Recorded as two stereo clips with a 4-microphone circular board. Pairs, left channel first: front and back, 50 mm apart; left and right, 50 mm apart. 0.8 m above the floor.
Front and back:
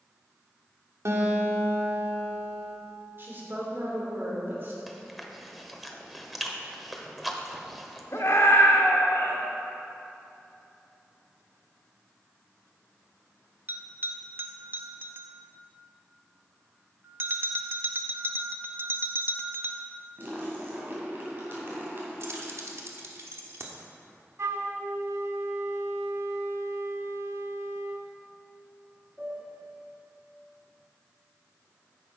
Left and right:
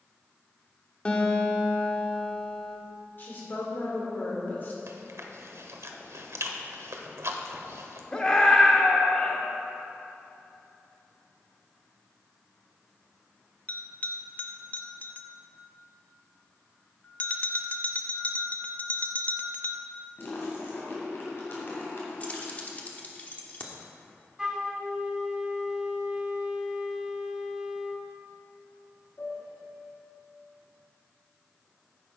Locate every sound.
1.1 s a guitar: 160° left, 1.3 m
3.2 s a woman speaking: 135° left, 2.5 m
4.9 s chewing: 95° right, 0.9 m
8.1 s a scream: 20° left, 1.6 m
13.7 s a bell: 140° left, 0.7 m
20.2 s a splash: 130° left, 2.5 m
22.2 s keys jangling: 150° left, 1.2 m
24.4 s a flute: 165° right, 0.6 m
29.2 s a piano: 125° left, 1.9 m